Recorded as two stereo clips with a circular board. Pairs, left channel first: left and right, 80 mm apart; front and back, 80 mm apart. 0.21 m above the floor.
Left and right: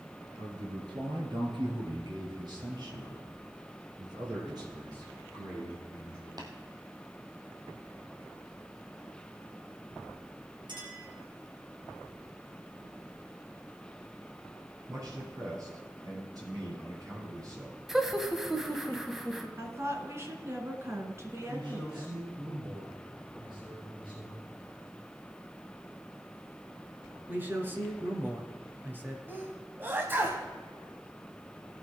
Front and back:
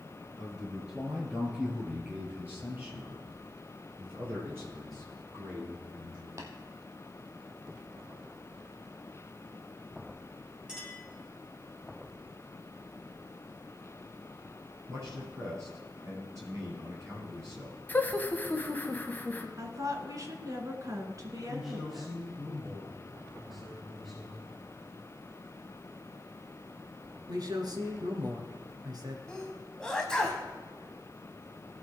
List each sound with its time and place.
0.4 s a man speaking: 90° right, 3 m; by 6.3 s 125° right, 6 m
6.4 s tapping: 130° right, 1.9 m
10.7 s a clink: 100° right, 4 m
14.9 s a man speaking: 130° right, 5 m
17.9 s laughter: 10° right, 1.0 m
19.6 s a woman speaking: 140° right, 2 m
21.5 s a man speaking: 90° right, 4.5 m
27.3 s a man speaking: 150° right, 2 m
29.3 s a sneeze: 70° right, 1.1 m